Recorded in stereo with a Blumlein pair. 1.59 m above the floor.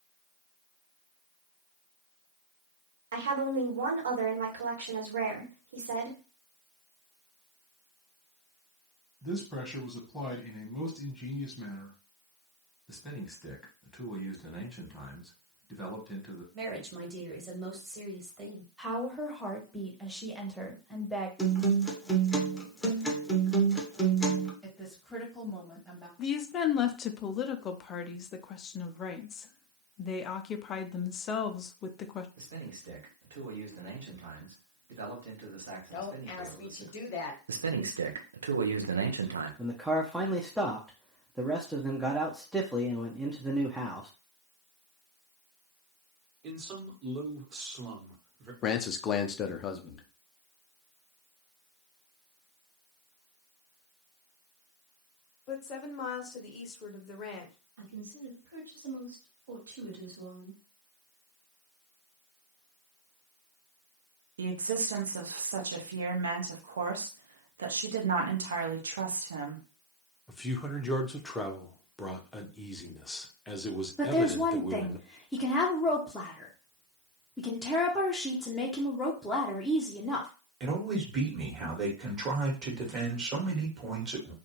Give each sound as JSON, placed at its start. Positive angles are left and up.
{"t": 3.1, "sound": "a woman speaking", "azimuth_deg": -65, "distance_m": 1.2}
{"t": 9.2, "sound": "a man speaking", "azimuth_deg": 15, "distance_m": 1.0}
{"t": 12.9, "sound": "a man speaking", "azimuth_deg": 10, "distance_m": 1.0}
{"t": 16.5, "sound": "a woman speaking", "azimuth_deg": -25, "distance_m": 1.4}
{"t": 18.8, "sound": "a woman speaking", "azimuth_deg": 0, "distance_m": 0.9}
{"t": 21.4, "sound": "a guitar", "azimuth_deg": 5, "distance_m": 0.8}
{"t": 24.6, "sound": "a woman speaking", "azimuth_deg": -10, "distance_m": 1.1}
{"t": 26.2, "sound": "a woman speaking", "azimuth_deg": 30, "distance_m": 0.5}
{"t": 32.4, "sound": "a man speaking", "azimuth_deg": -60, "distance_m": 1.3}
{"t": 35.9, "sound": "a woman speaking", "azimuth_deg": 45, "distance_m": 0.9}
{"t": 37.5, "sound": "a man speaking", "azimuth_deg": -70, "distance_m": 0.6}
{"t": 39.6, "sound": "a man speaking", "azimuth_deg": -5, "distance_m": 0.6}
{"t": 46.4, "sound": "a man speaking", "azimuth_deg": -30, "distance_m": 1.2}
{"t": 48.6, "sound": "a man speaking", "azimuth_deg": 30, "distance_m": 0.5}
{"t": 55.5, "sound": "a woman speaking", "azimuth_deg": 35, "distance_m": 0.8}
{"t": 57.8, "sound": "a woman speaking", "azimuth_deg": -65, "distance_m": 1.3}
{"t": 64.4, "sound": "a woman speaking", "azimuth_deg": -65, "distance_m": 0.8}
{"t": 70.3, "sound": "a man speaking", "azimuth_deg": 10, "distance_m": 0.7}
{"t": 74.0, "sound": "a woman speaking", "azimuth_deg": 5, "distance_m": 0.7}
{"t": 80.6, "sound": "a man speaking", "azimuth_deg": -30, "distance_m": 1.2}